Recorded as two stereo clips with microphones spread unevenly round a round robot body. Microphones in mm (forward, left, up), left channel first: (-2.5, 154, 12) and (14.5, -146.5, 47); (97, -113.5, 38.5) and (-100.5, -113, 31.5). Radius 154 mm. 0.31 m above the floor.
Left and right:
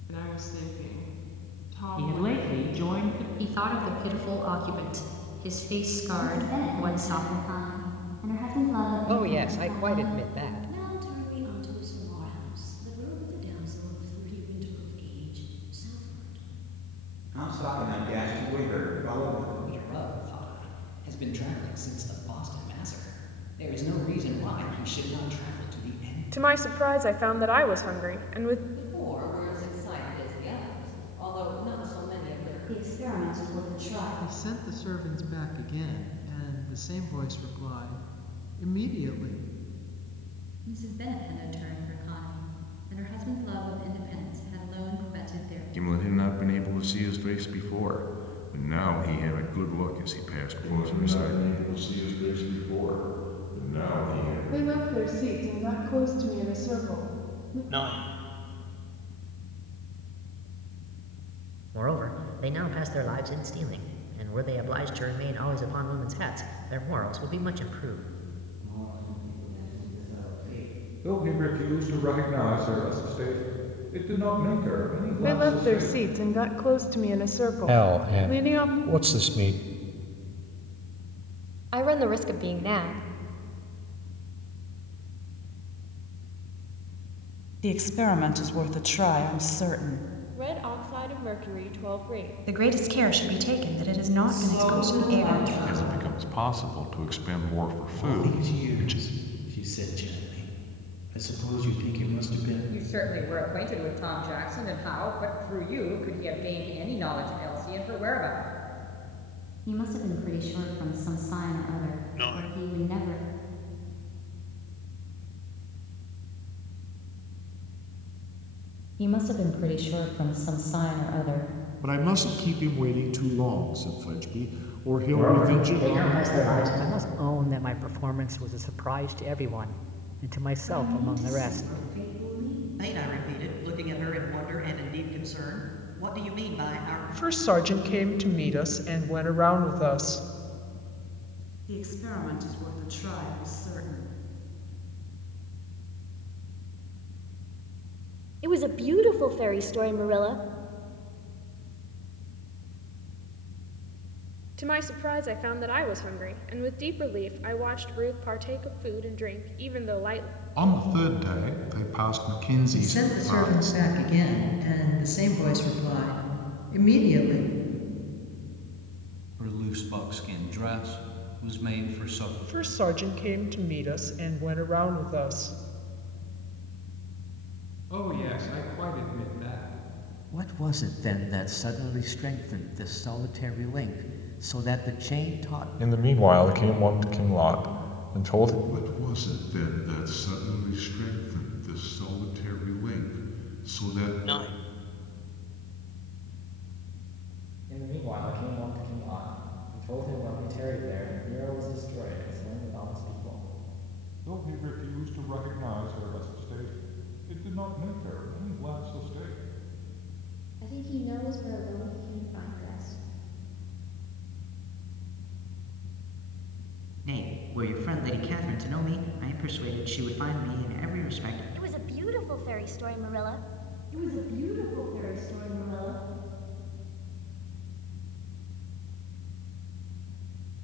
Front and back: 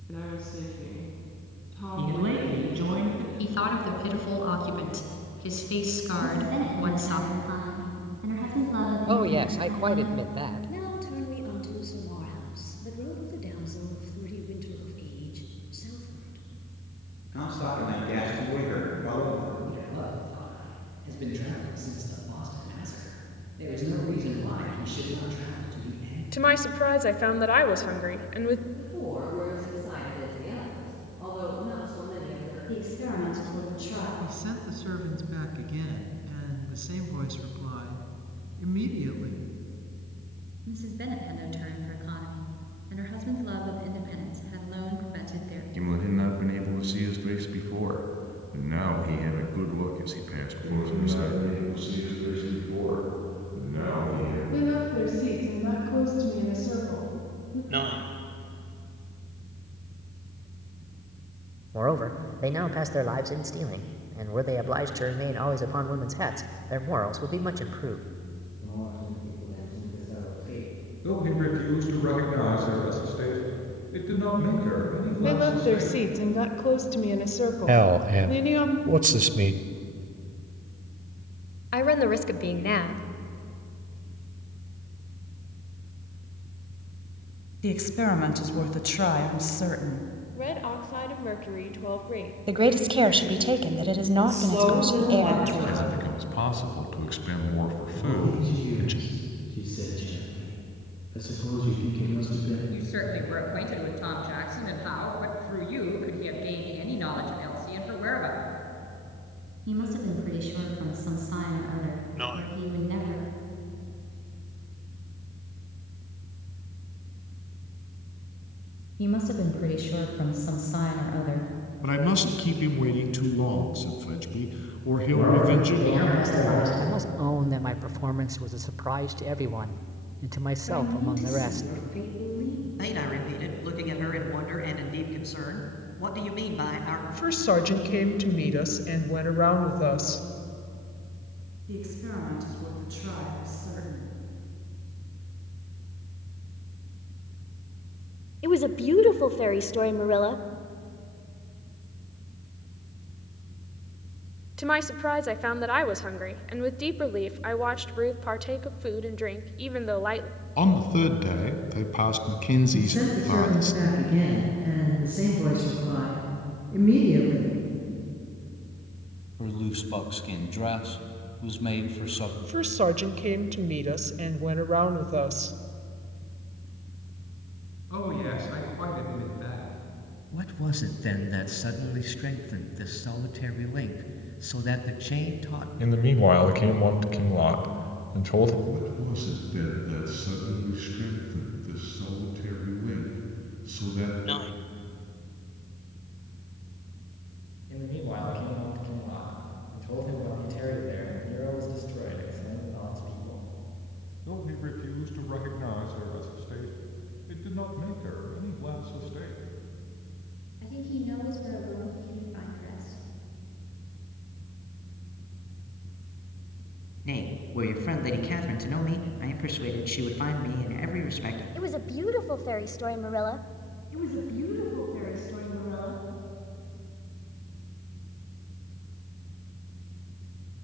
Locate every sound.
0.1 s a woman speaking: 85° left, 3 m
2.0 s a woman speaking: straight behind, 2.5 m
3.4 s a woman speaking: 5° right, 4.5 m
6.2 s a woman speaking: 170° right, 3.5 m
9.1 s a man speaking: 150° right, 1.2 m
10.7 s a woman speaking: 40° right, 6 m
17.3 s a man speaking: 30° right, 7 m
19.7 s a man speaking: 130° left, 6.5 m
26.3 s a woman speaking: straight ahead, 1.3 m
28.8 s a woman speaking: 90° left, 7 m
32.7 s a woman speaking: 20° right, 8 m
34.2 s a woman speaking: 170° left, 3 m
40.7 s a woman speaking: 150° right, 4.5 m
45.7 s a man speaking: 140° left, 2 m
50.6 s a man speaking: 140° left, 9 m
54.5 s a woman speaking: 5° left, 9 m
57.7 s a man speaking: 165° right, 1.7 m
61.7 s a man speaking: 115° right, 1.4 m
68.6 s a man speaking: 45° right, 8 m
71.0 s a man speaking: straight ahead, 6 m
75.2 s a woman speaking: 25° left, 1.4 m
77.7 s a man speaking: 160° right, 1.3 m
81.7 s a woman speaking: 10° right, 1.4 m
87.6 s a woman speaking: 35° left, 1.7 m
90.3 s a woman speaking: 15° right, 1.6 m
92.5 s a woman speaking: 125° right, 2 m
94.2 s a woman speaking: 125° right, 8 m
95.7 s a man speaking: 5° left, 2.5 m
98.0 s a man speaking: 75° left, 6.5 m
102.7 s a woman speaking: 15° left, 5 m
109.7 s a woman speaking: 175° left, 3 m
112.2 s a man speaking: 100° left, 1.1 m
119.0 s a woman speaking: 30° left, 1.7 m
121.8 s a man speaking: 5° right, 2.5 m
125.1 s a man speaking: straight ahead, 8.5 m
126.8 s a man speaking: 170° right, 0.9 m
130.7 s a woman speaking: 45° right, 6 m
132.8 s a man speaking: 25° right, 4 m
137.1 s a woman speaking: 15° left, 1.9 m
141.7 s a woman speaking: 130° left, 5 m
148.4 s a woman speaking: 20° right, 1.1 m
154.6 s a woman speaking: 105° right, 0.9 m
160.6 s a man speaking: 50° right, 2.5 m
162.7 s a woman speaking: 95° left, 5 m
169.4 s a man speaking: 55° right, 3 m
172.4 s a woman speaking: 150° right, 1.2 m
177.9 s a man speaking: 25° left, 4.5 m
180.3 s a man speaking: 20° left, 1.9 m
185.8 s a man speaking: 25° left, 1.7 m
188.7 s a man speaking: 125° left, 3 m
194.2 s a man speaking: 40° left, 1.1 m
197.7 s a man speaking: 5° right, 8.5 m
204.3 s a man speaking: 15° right, 2 m
210.6 s a woman speaking: 15° left, 6.5 m
217.1 s a man speaking: 35° right, 3 m
221.6 s a woman speaking: 70° right, 1.4 m
223.9 s a woman speaking: 15° right, 3.5 m